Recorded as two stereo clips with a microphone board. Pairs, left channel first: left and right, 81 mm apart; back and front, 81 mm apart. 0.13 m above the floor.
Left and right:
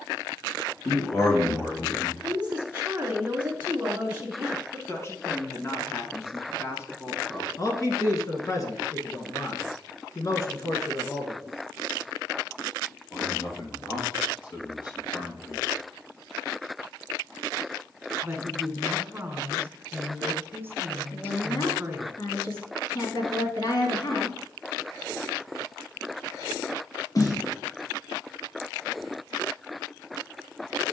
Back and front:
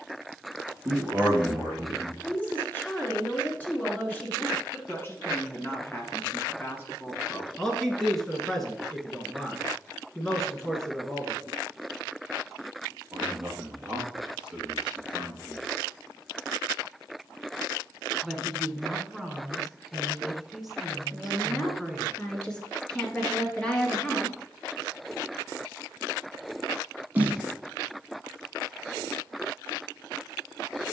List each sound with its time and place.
0.8 s a man speaking: 55° left, 1.9 m; by 2.1 s 70° left, 3.5 m
2.2 s a woman speaking: 135° right, 1.7 m
4.9 s a woman speaking: 130° left, 1.9 m
7.6 s a man speaking: 95° left, 1.6 m
13.1 s a man speaking: 75° left, 2.5 m
18.2 s a woman speaking: 85° right, 1.3 m
21.1 s a woman speaking: 105° left, 2.5 m
27.1 s a snare drum: 65° left, 1.2 m